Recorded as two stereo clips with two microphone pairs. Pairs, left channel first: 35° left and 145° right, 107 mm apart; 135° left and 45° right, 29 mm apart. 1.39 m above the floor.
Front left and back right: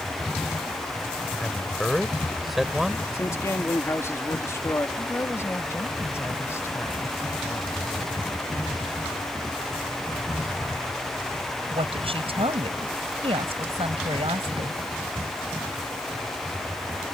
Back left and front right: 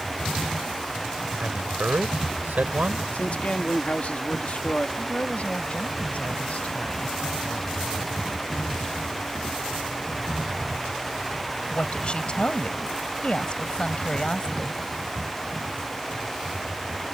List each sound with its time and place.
1.4 s a man speaking: 45° right; by 3.0 s 60° right
3.1 s a man speaking: 100° left
5.0 s a woman speaking: 100° left
11.7 s a woman speaking: 170° right